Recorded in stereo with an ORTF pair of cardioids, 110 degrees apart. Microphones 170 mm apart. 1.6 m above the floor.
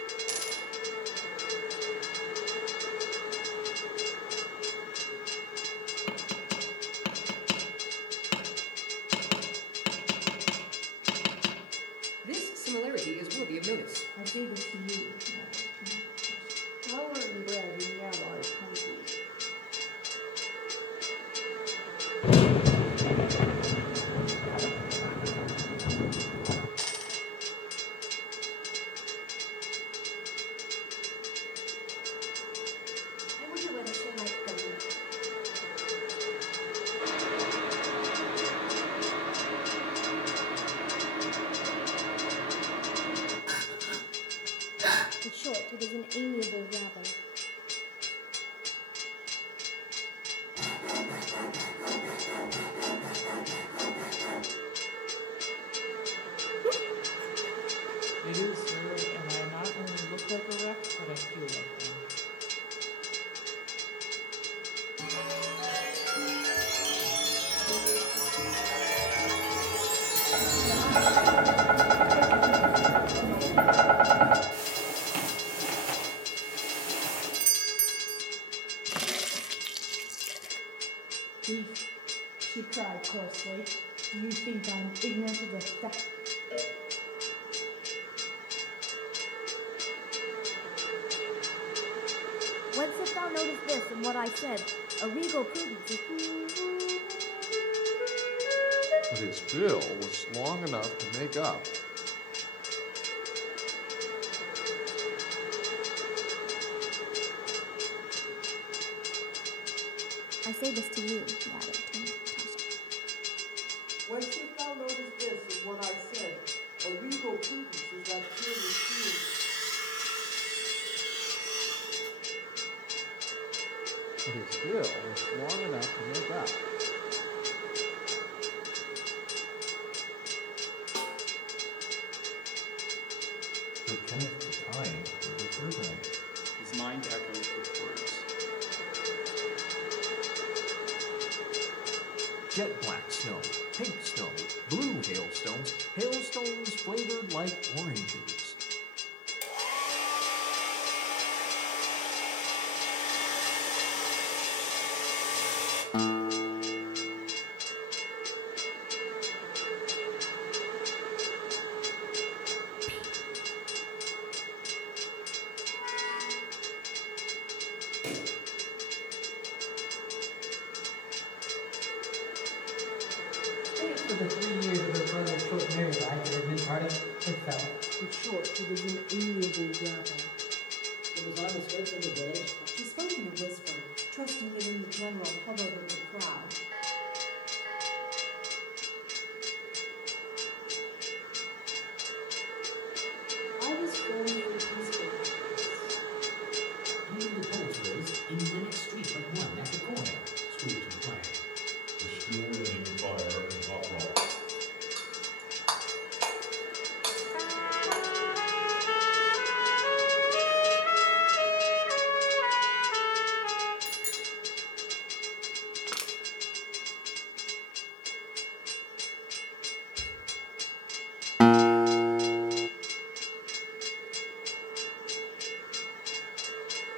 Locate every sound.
0.3 s a dropped coin: 55° right, 3.5 m
6.1 s tapping: 70° left, 2 m
12.2 s a man speaking: 65° right, 2 m
14.2 s a woman speaking: 45° left, 3 m
16.8 s a woman speaking: 20° right, 8.5 m
22.2 s a crack: 35° left, 0.5 m
26.8 s a dropped coin: 5° left, 4.5 m
33.4 s a woman speaking: 10° left, 5 m
37.0 s boiling: 35° right, 6.5 m
43.5 s crying: 25° right, 1.8 m
45.2 s a woman speaking: 35° left, 0.9 m
50.5 s sawing: 10° right, 10 m
56.6 s a giggle: 30° right, 1.1 m
58.2 s a woman speaking: 45° left, 1.8 m
65.0 s a chime: 35° right, 6 m
70.3 s tapping: 60° right, 2 m
74.5 s a whoosh: 60° right, 8.5 m
77.3 s a doorbell: 55° right, 0.6 m
78.9 s a crack: 5° right, 0.7 m
81.5 s a woman speaking: 30° right, 2 m
86.5 s a cowbell: 60° left, 5 m
92.8 s a woman speaking: 10° left, 0.5 m
96.1 s a flute: 25° left, 2.5 m
99.1 s a man speaking: 5° right, 1.2 m
110.5 s a woman speaking: 15° right, 0.6 m
114.1 s a woman speaking: 10° right, 6.5 m
118.2 s cutlery clinking: 25° right, 7 m
124.3 s a man speaking: 5° left, 0.8 m
130.9 s a snare drum: 50° left, 3.5 m
133.8 s a man speaking: 15° left, 7 m
136.6 s a man speaking: 5° left, 2.5 m
142.5 s a man speaking: straight ahead, 1.5 m
149.4 s a hair dryer: 45° left, 2.5 m
155.9 s a guitar: 25° left, 0.8 m
162.9 s whispering: 10° right, 1.0 m
165.7 s a squeak: 50° left, 1.7 m
168.0 s a pop: 45° right, 6.5 m
173.8 s a man speaking: 15° left, 7.5 m
178.0 s a woman speaking: 15° right, 2.0 m
181.2 s a man speaking: 30° left, 5.5 m
182.7 s a woman speaking: 45° right, 3.5 m
186.7 s a bell: 30° right, 3.5 m
193.6 s a woman speaking: 35° left, 5.5 m
197.1 s a man speaking: 35° right, 6.5 m
202.0 s a man speaking: 55° right, 9.5 m
204.2 s hammering: 35° right, 2.5 m
207.3 s a trumpet: 15° left, 1.7 m
213.8 s a bicycle bell: 20° left, 5 m
215.9 s crushing: 5° left, 1.8 m
220.0 s a door slam: 20° right, 3.5 m
221.4 s a guitar: 5° right, 0.6 m